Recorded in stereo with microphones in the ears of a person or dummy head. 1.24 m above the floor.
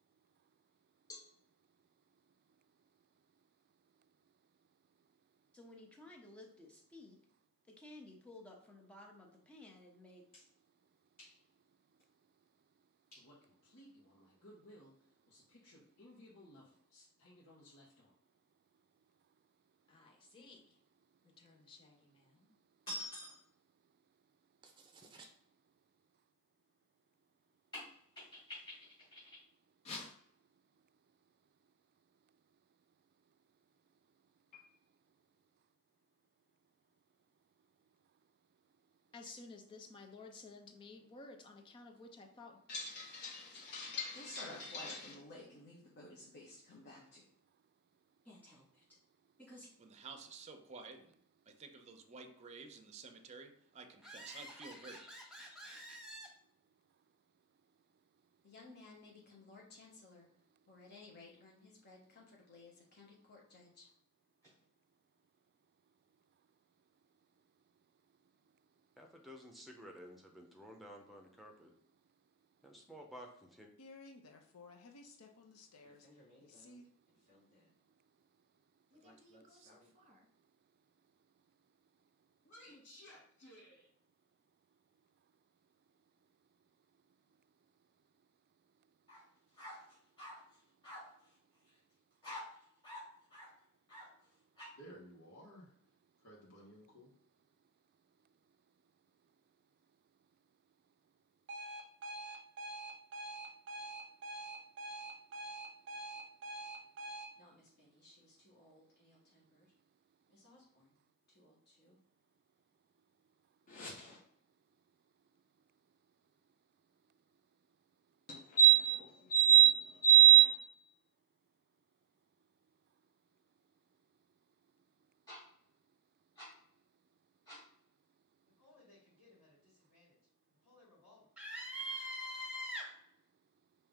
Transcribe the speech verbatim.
So when he tried to lift his feet, the candy pulled up from the bottom of the pan and made... But what completely won my goodwill was a picture of enviable loveliness painted on his left arm. I see, returned the Shaggy Man. As soon as this my lord said unto me words on account of which I thought... We'll start out quiet from the lake and leave the boat as a base to come back to. Can't help it, because... When the house is so quiet, I think of those white graves in the cemetery, I confess, I feel hurt. The young man may become Lord Chancellor, or at any rate earn his bread comfortably as a county court judge. Half a dozen cigarette ends have been thrown down upon the carpet, and a small box contains... Hearing, therefore, a heavy step on the stairs, he see... It fell dead. Whither do you go so far? Rejected! There you are, cried the bunny uncle. Not Miss Benny, she was too old and ill-tempered. Miss Osborne, too old too.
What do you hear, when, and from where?
1.1 s a cowbell: 15° left (ahead or behind), 0.5 m
5.5 s a woman speaking: 10° left (ahead or behind), 1.0 m
10.3 s a finger snap: 40° left (ahead or behind), 2.5 m
13.2 s a man speaking: 75° left (ahead or behind), 1.2 m
19.9 s a woman speaking: 30° left (ahead or behind), 1.4 m
22.9 s breaking glass: 25° left (ahead or behind), 3 m
24.6 s writing: 30° right (ahead or behind), 0.5 m
27.7 s a crack: 25° left (ahead or behind), 2 m
29.9 s a whoosh: 40° left (ahead or behind), 1.0 m
34.5 s a piano: 50° left (ahead or behind), 0.9 m
39.1 s a woman speaking: 30° left (ahead or behind), 0.9 m
42.7 s a chime: 60° left (ahead or behind), 1.4 m
44.1 s a woman speaking: 50° left (ahead or behind), 1.0 m
48.2 s a woman speaking: 5° left (ahead or behind), 2.5 m
49.8 s a man speaking: 40° right (ahead or behind), 0.7 m
54.0 s laughter: 5° right (ahead or behind), 1.2 m
58.4 s a woman speaking: 50° left (ahead or behind), 1.3 m
64.4 s a microwave: 15° left (ahead or behind), 2.5 m
69.0 s a man speaking: 5° right (ahead or behind), 0.7 m
73.8 s a woman speaking: 90° left, 0.7 m
75.8 s a man speaking: 45° left (ahead or behind), 2.5 m
78.9 s a woman speaking: 40° right (ahead or behind), 1.3 m
82.5 s a woman speaking: 60° left (ahead or behind), 1.8 m
89.1 s a dog barking: 25° left (ahead or behind), 2.5 m
94.8 s a man speaking: 75° left (ahead or behind), 1.5 m
101.5 s an alarm clock: 60° right (ahead or behind), 0.6 m
107.4 s a woman speaking: 55° left (ahead or behind), 2.0 m
113.7 s a whoosh: 35° left (ahead or behind), 1.0 m
118.3 s a fire alarm: 35° left (ahead or behind), 1.1 m
125.3 s ticking: 20° left (ahead or behind), 2.5 m
128.5 s a man speaking: 45° left (ahead or behind), 3 m
131.4 s a scream: centre (ahead or behind), 1.2 m